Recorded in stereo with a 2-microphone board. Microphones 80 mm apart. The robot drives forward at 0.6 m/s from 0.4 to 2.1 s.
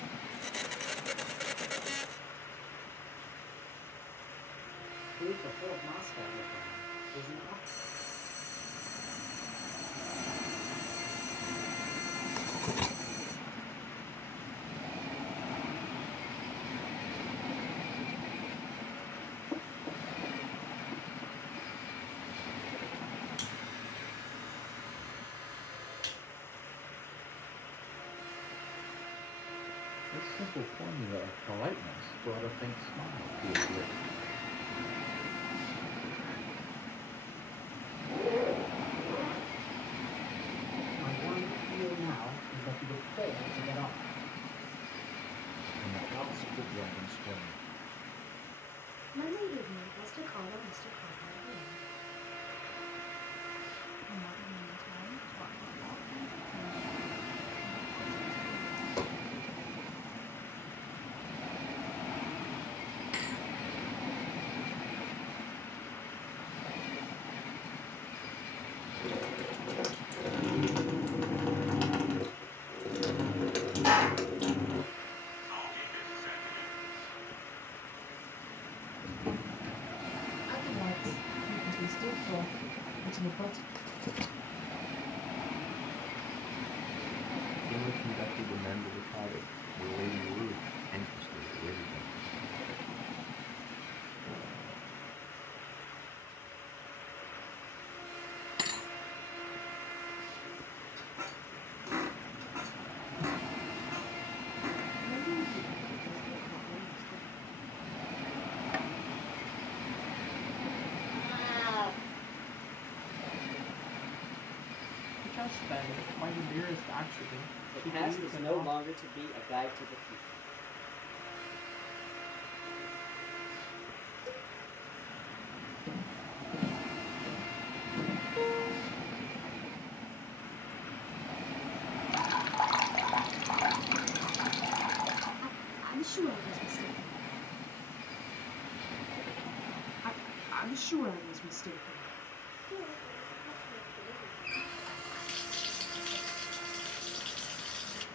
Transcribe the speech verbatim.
Food before Moscow Open is an option. This simple formula of politeness brought a faint smile to his lips. My one fear now is that he would fail to get off. In the house of the Dragon Square. Monday evening, Esther called on Mister Cartwright again. And what in the meantime, Throckmorton? He stalked off into the bottom. Gimli conducted the men to the cottage, where Lady Ruth anxiously awaited them. Just then, by the merest accident, the past is no off. longer to be a guide to the future. I, I'm sure I was mistaken. I, I'm sure I was mistaken.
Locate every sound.
5.1 s a man speaking: 25° right (ahead or behind), 4 m
7.7 s a bell: 30° right (ahead or behind), 4.5 m
12.4 s writing: 30° left (ahead or behind), 1.3 m
19.2 s knocking: 20° left (ahead or behind), 5.5 m
23.4 s a buzzer: 55° right (ahead or behind), 3 m
30.1 s a man speaking: 20° right (ahead or behind), 4.5 m
33.5 s a squeak: 10° right (ahead or behind), 1.2 m
38.0 s a zipper: 10° right (ahead or behind), 3 m
41.0 s a man speaking: 25° left (ahead or behind), 5.5 m
45.8 s a man speaking: centre (ahead or behind), 4 m
49.1 s a woman speaking: 50° right (ahead or behind), 2 m
54.1 s a woman speaking: 40° left (ahead or behind), 1.5 m
58.8 s a dropped coin: 45° left (ahead or behind), 4 m
63.1 s a thud: 20° right (ahead or behind), 2.5 m
69.0 s dripping: 15° left (ahead or behind), 3 m
73.8 s a clap: 20° right (ahead or behind), 5 m
75.4 s whispering: 35° right (ahead or behind), 2 m
79.0 s a drawer: 20° right (ahead or behind), 1.0 m
80.5 s a woman speaking: 60° left (ahead or behind), 2 m
83.8 s writing: 15° left (ahead or behind), 1.2 m
87.7 s a man speaking: 25° right (ahead or behind), 1.1 m
94.2 s an explosion: 30° left (ahead or behind), 5.5 m
98.6 s a thud: 80° right, 1.1 m
101.0 s a squeak: 40° right (ahead or behind), 1.2 m
105.0 s a woman speaking: 45° left (ahead or behind), 4.5 m
108.7 s tapping: 20° right (ahead or behind), 1.0 m
111.1 s a cat meowing: 40° left (ahead or behind), 3 m
115.2 s a woman speaking: 20° left (ahead or behind), 1.1 m
117.7 s a man speaking: centre (ahead or behind), 4.5 m
124.3 s a cowbell: 60° right (ahead or behind), 0.9 m
125.9 s a rattle: 25° right (ahead or behind), 5.5 m
128.4 s a piano: 5° right (ahead or behind), 5.5 m
132.1 s dripping: 70° left (ahead or behind), 1.4 m
135.4 s a woman speaking: 60° right (ahead or behind), 2.5 m
140.0 s a woman speaking: 35° left (ahead or behind), 2.0 m
142.6 s a woman speaking: 35° right (ahead or behind), 3.5 m
144.4 s a running tap: 10° left (ahead or behind), 1.8 m